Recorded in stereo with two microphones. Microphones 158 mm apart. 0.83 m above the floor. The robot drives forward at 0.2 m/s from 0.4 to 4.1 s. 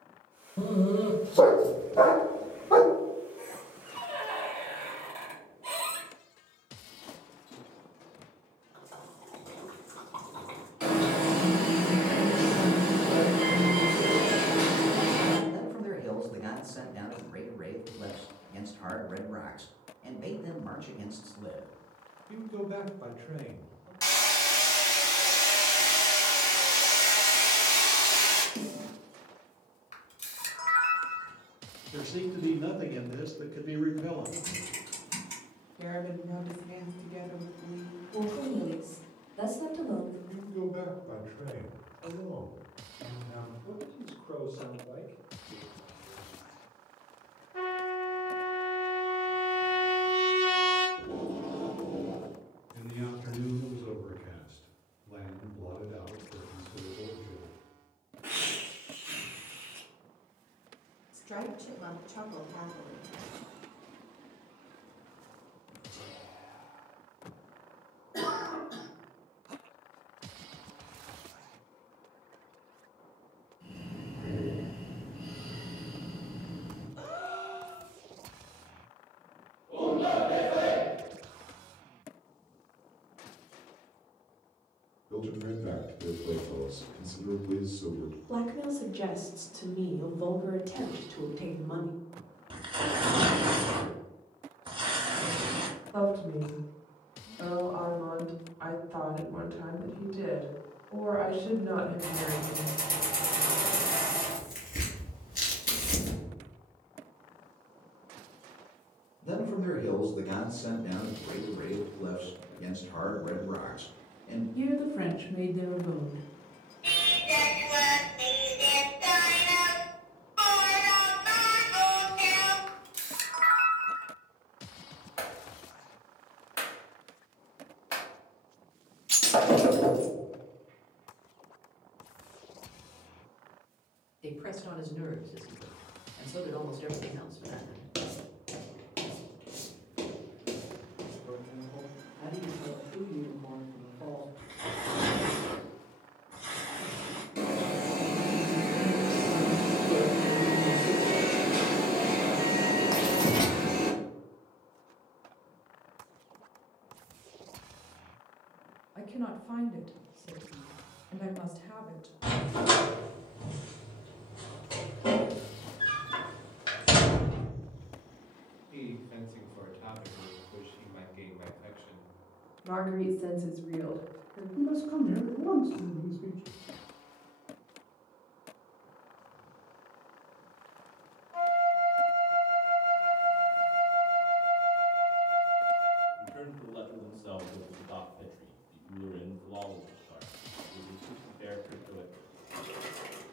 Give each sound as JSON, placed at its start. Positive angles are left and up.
{"t": 0.6, "sound": "a dog barking", "side_deg": 35, "distance_m": 0.6}
{"t": 3.4, "sound": "a squeak", "side_deg": 45, "distance_m": 1.4}
{"t": 8.7, "sound": "a splash", "side_deg": 15, "distance_m": 0.9}
{"t": 10.8, "sound": "an alarm", "side_deg": -5, "distance_m": 1.8}
{"t": 15.5, "sound": "a man speaking", "side_deg": -5, "distance_m": 0.6}
{"t": 22.3, "sound": "a man speaking", "side_deg": -40, "distance_m": 0.6}
{"t": 24.0, "sound": "hammering", "side_deg": 20, "distance_m": 0.7}
{"t": 28.6, "sound": "a snare drum", "side_deg": -60, "distance_m": 0.6}
{"t": 29.9, "sound": "a camera shutter", "side_deg": 50, "distance_m": 0.8}
{"t": 31.9, "sound": "a man speaking", "side_deg": -25, "distance_m": 0.6}
{"t": 34.2, "sound": "typing on a keyboard", "side_deg": 15, "distance_m": 1.9}
{"t": 35.8, "sound": "a woman speaking", "side_deg": -30, "distance_m": 0.7}
{"t": 38.1, "sound": "a woman speaking", "side_deg": 45, "distance_m": 1.8}
{"t": 40.3, "sound": "a man speaking", "side_deg": 60, "distance_m": 2.0}
{"t": 43.6, "sound": "a man speaking", "side_deg": 45, "distance_m": 1.1}
{"t": 47.5, "sound": "a trumpet", "side_deg": 60, "distance_m": 1.8}
{"t": 51.0, "sound": "tape being pulled", "side_deg": 65, "distance_m": 1.7}
{"t": 52.7, "sound": "a man speaking", "side_deg": -30, "distance_m": 1.6}
{"t": 58.2, "sound": "laughter", "side_deg": -15, "distance_m": 0.5}
{"t": 61.1, "sound": "a woman speaking", "side_deg": 45, "distance_m": 1.0}
{"t": 65.9, "sound": "whispering", "side_deg": -30, "distance_m": 0.9}
{"t": 68.1, "sound": "a cough", "side_deg": 20, "distance_m": 0.9}
{"t": 73.6, "sound": "breathing", "side_deg": -20, "distance_m": 1.5}
{"t": 77.0, "sound": "a gasp", "side_deg": 15, "distance_m": 0.5}
{"t": 79.7, "sound": "a shout", "side_deg": 30, "distance_m": 0.7}
{"t": 85.1, "sound": "a man speaking", "side_deg": 50, "distance_m": 1.5}
{"t": 88.3, "sound": "a woman speaking", "side_deg": 20, "distance_m": 1.2}
{"t": 92.5, "sound": "tearing paper", "side_deg": -30, "distance_m": 0.5}
{"t": 95.9, "sound": "a woman speaking", "side_deg": -15, "distance_m": 1.8}
{"t": 102.0, "sound": "keys jangling", "side_deg": 70, "distance_m": 1.0}
{"t": 104.2, "sound": "tearing paper", "side_deg": 65, "distance_m": 1.4}
{"t": 109.2, "sound": "a man speaking", "side_deg": 50, "distance_m": 0.7}
{"t": 114.5, "sound": "a woman speaking", "side_deg": 20, "distance_m": 0.8}
{"t": 116.8, "sound": "singing", "side_deg": 10, "distance_m": 1.6}
{"t": 122.7, "sound": "a camera shutter", "side_deg": -50, "distance_m": 0.6}
{"t": 125.2, "sound": "a clap", "side_deg": 15, "distance_m": 1.1}
{"t": 129.1, "sound": "breaking glass", "side_deg": -40, "distance_m": 1.2}
{"t": 134.2, "sound": "a woman speaking", "side_deg": 50, "distance_m": 1.7}
{"t": 136.9, "sound": "footsteps", "side_deg": -10, "distance_m": 1.0}
{"t": 141.2, "sound": "a man speaking", "side_deg": -35, "distance_m": 1.2}
{"t": 144.4, "sound": "tearing paper", "side_deg": 45, "distance_m": 1.5}
{"t": 147.3, "sound": "an alarm", "side_deg": 85, "distance_m": 0.8}
{"t": 152.9, "sound": "writing", "side_deg": 25, "distance_m": 0.6}
{"t": 158.9, "sound": "a woman speaking", "side_deg": 5, "distance_m": 0.7}
{"t": 162.2, "sound": "a dog barking", "side_deg": 30, "distance_m": 0.8}
{"t": 168.7, "sound": "a man speaking", "side_deg": 60, "distance_m": 0.8}
{"t": 172.6, "sound": "a woman speaking", "side_deg": 5, "distance_m": 0.9}
{"t": 174.6, "sound": "a man speaking", "side_deg": 20, "distance_m": 0.6}
{"t": 181.3, "sound": "a flute", "side_deg": 20, "distance_m": 1.7}
{"t": 186.2, "sound": "a man speaking", "side_deg": 35, "distance_m": 1.7}
{"t": 192.1, "sound": "a drawer", "side_deg": 75, "distance_m": 0.8}